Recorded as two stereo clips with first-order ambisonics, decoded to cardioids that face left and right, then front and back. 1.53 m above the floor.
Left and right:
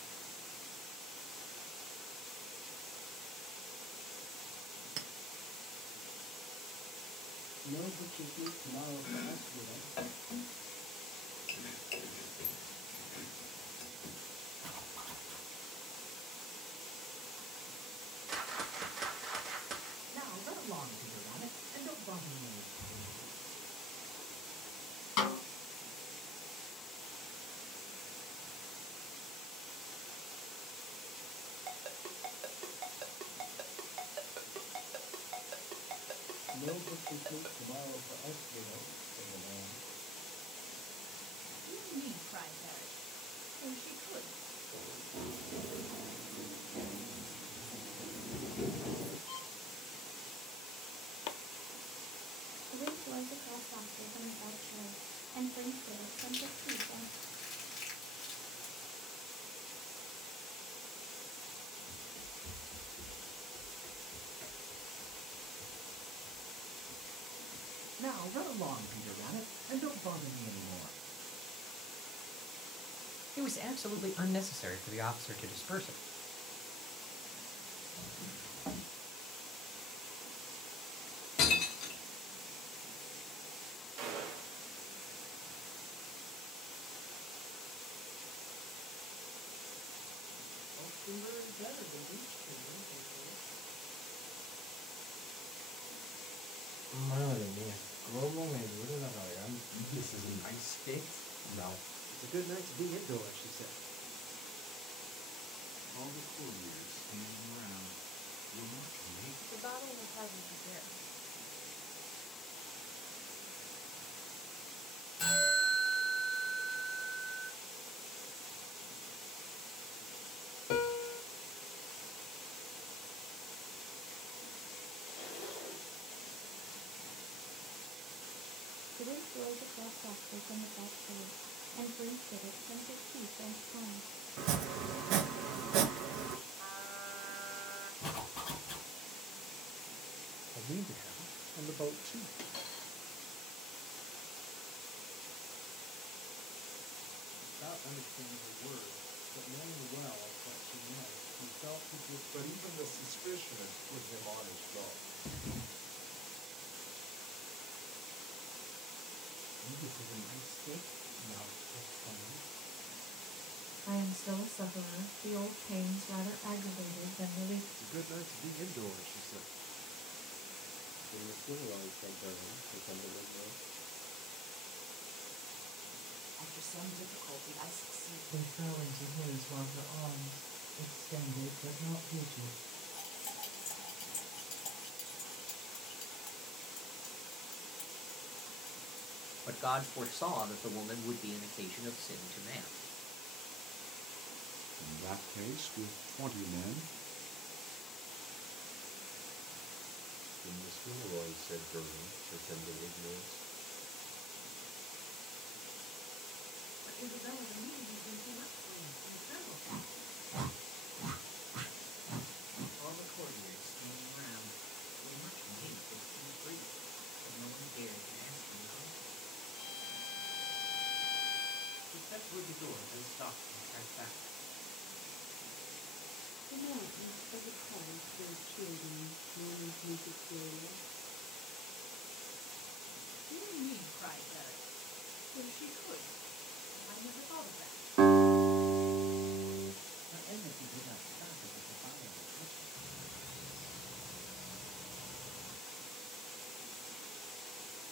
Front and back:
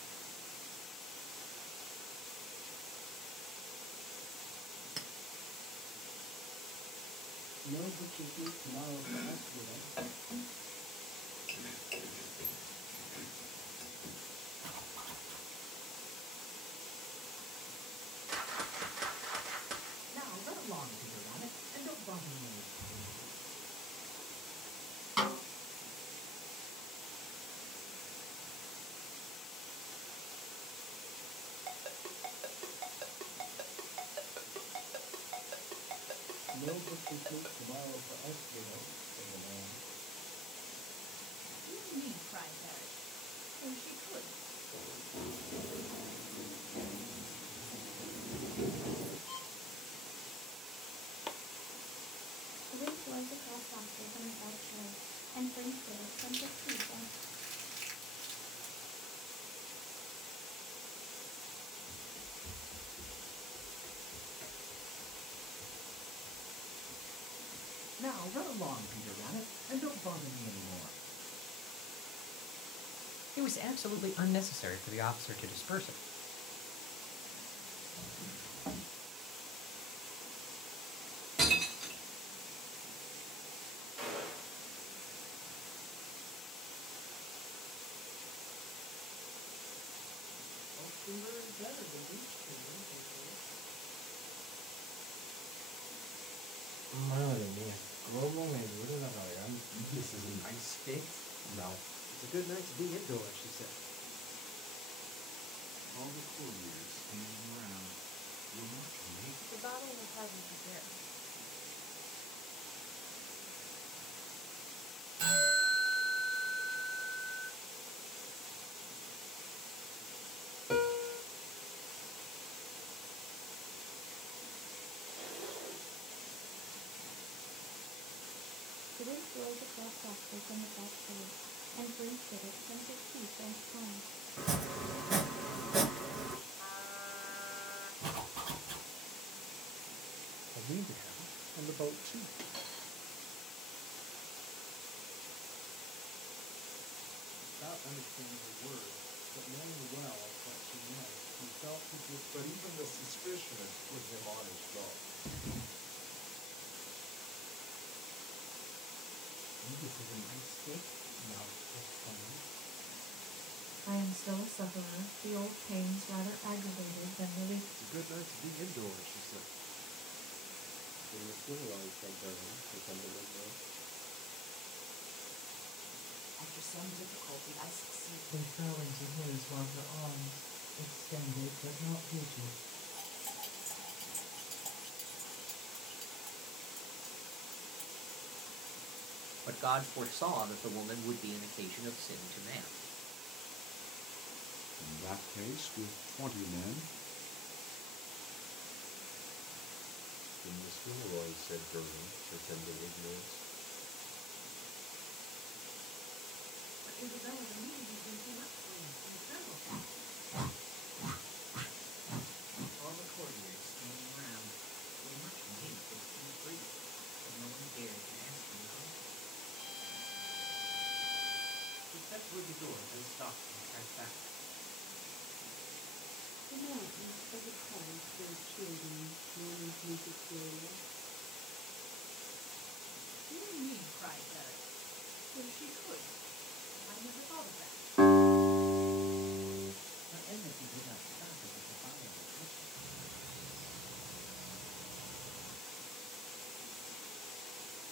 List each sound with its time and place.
5.0 s a clink: 105° right, 0.7 m
7.6 s a man speaking: 125° left, 3 m
9.0 s chopping: 80° left, 1.1 m
14.6 s a zipper: 150° right, 1.3 m
18.3 s a whoosh: 140° right, 1.2 m
20.1 s a man speaking: 130° right, 1.5 m
22.8 s a splash: 125° left, 3 m
25.2 s a snare drum: 95° left, 2 m
31.7 s a ringtone: 135° right, 0.9 m
36.5 s a man speaking: 120° left, 2.5 m
41.7 s a woman speaking: 120° right, 1.2 m
44.7 s running footsteps: 75° right, 2.5 m; by 49.2 s 155° left, 2 m
49.3 s a violin: 65° left, 0.8 m
51.3 s chopping: 90° left, 0.5 m
52.7 s a woman speaking: 100° right, 2 m
56.2 s crumpling: 150° left, 1.9 m
61.9 s running footsteps: 85° right, 2 m; by 69.0 s 95° left, 3 m
68.0 s a man speaking: 95° right, 0.9 m
73.4 s a man speaking: 5° left, 0.7 m
78.0 s a drawer: 160° right, 1.0 m
81.4 s breaking glass: 110° left, 1.1 m
84.0 s a gunshot: 110° right, 1.3 m
90.8 s a woman speaking: 100° left, 2.5 m
96.9 s a cough: 165° left, 1.0 m
99.7 s a man speaking: 90° left, 1.3 m
102.1 s a man speaking: 50° right, 0.9 m
105.9 s a man speaking: 125° left, 3 m
109.4 s a woman speaking: 45° left, 0.8 m
115.2 s a bell: 155° left, 1.6 m
120.7 s a piano: 90° left, 0.7 m
125.1 s a zipper: 110° left, 2.5 m
129.0 s a woman speaking: 135° right, 0.6 m
134.4 s chopping: 115° right, 0.9 m
136.6 s a trumpet: 70° right, 1.3 m
138.0 s a zipper: 145° left, 2.5 m
140.6 s a man speaking: 165° right, 0.6 m
142.4 s a dropped coin: 110° left, 2.5 m
147.6 s a man speaking: 95° left, 0.9 m
152.3 s a man speaking: 110° right, 1.4 m
155.2 s a thud: 105° left, 0.9 m
159.6 s a man speaking: 40° right, 1.0 m
163.8 s a woman speaking: 175° right, 1.4 m
167.7 s a man speaking: 135° right, 0.7 m
171.1 s a man speaking: 110° left, 0.6 m
176.4 s a woman speaking: 55° right, 1.9 m
178.3 s a woman speaking: 40° right, 0.9 m
182.9 s cutlery clinking: 100° left, 2.5 m
189.5 s a man speaking: 170° left, 0.8 m
194.8 s a man speaking: 60° right, 0.6 m
200.4 s a man speaking: 25° right, 0.7 m
206.8 s a woman speaking: 140° left, 3 m
209.7 s a whoosh: 130° right, 1.6 m
212.8 s a man speaking: 105° left, 1.5 m
219.5 s a violin: 115° left, 3 m
221.9 s a man speaking: 115° left, 1.4 m
226.5 s a woman speaking: 80° left, 0.8 m
233.3 s a woman speaking: 100° left, 2.5 m
238.0 s a guitar: 110° right, 1.5 m
240.1 s a man speaking: 90° right, 2 m
242.8 s a bird: 150° left, 0.7 m